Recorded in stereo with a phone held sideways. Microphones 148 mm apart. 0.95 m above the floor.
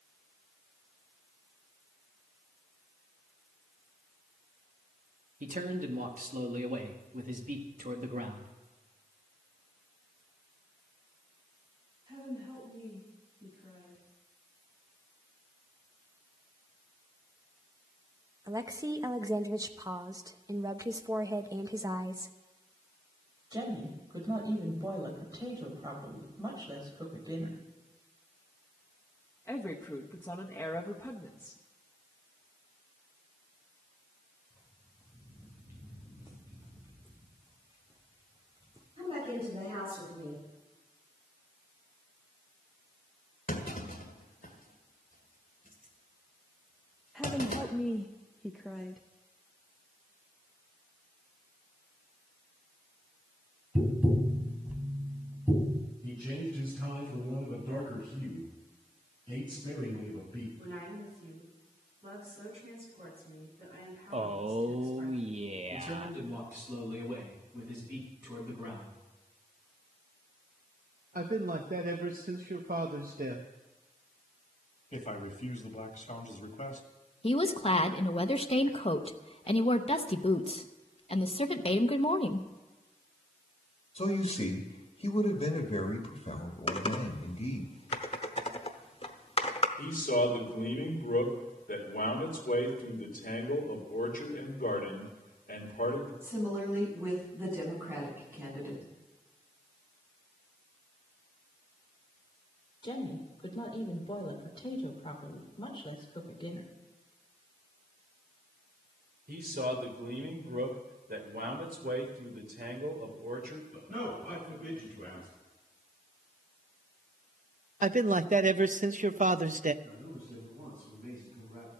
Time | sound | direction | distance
5.4 | a man speaking | 55° right (ahead or behind) | 1.8 m
12.1 | a woman speaking | 30° right (ahead or behind) | 8 m
18.5 | a woman speaking | 20° right (ahead or behind) | 0.8 m
23.5 | a woman speaking | 25° right (ahead or behind) | 3.5 m
29.5 | a woman speaking | 15° left (ahead or behind) | 0.9 m
34.5 | footsteps | 15° right (ahead or behind) | 5.5 m
39.0 | a woman speaking | 35° right (ahead or behind) | 7.5 m
43.5 | a clunk | 65° left (ahead or behind) | 1.9 m
47.1 | a woman speaking | centre (ahead or behind) | 0.7 m
53.8 | tapping | 10° right (ahead or behind) | 2 m
56.0 | a man speaking | 30° right (ahead or behind) | 9.5 m
60.6 | a woman speaking | 40° right (ahead or behind) | 9 m
64.1 | a man speaking | 45° right (ahead or behind) | 0.6 m
65.7 | a man speaking | 15° right (ahead or behind) | 8 m
71.2 | a man speaking | 65° right (ahead or behind) | 0.8 m
74.9 | a man speaking | 55° left (ahead or behind) | 1.6 m
77.2 | a woman speaking | 40° left (ahead or behind) | 0.8 m
84.0 | a man speaking | 40° left (ahead or behind) | 1.4 m
86.7 | typing on a keyboard | 40° left (ahead or behind) | 0.9 m
89.8 | a man speaking | 65° left (ahead or behind) | 3 m
96.2 | a woman speaking | 15° right (ahead or behind) | 7 m
102.8 | a woman speaking | 35° left (ahead or behind) | 3 m
109.3 | a man speaking | 85° right | 3 m
113.7 | a man speaking | 55° right (ahead or behind) | 8.5 m
117.8 | a man speaking | 55° right (ahead or behind) | 0.5 m
119.8 | a man speaking | 55° right (ahead or behind) | 7 m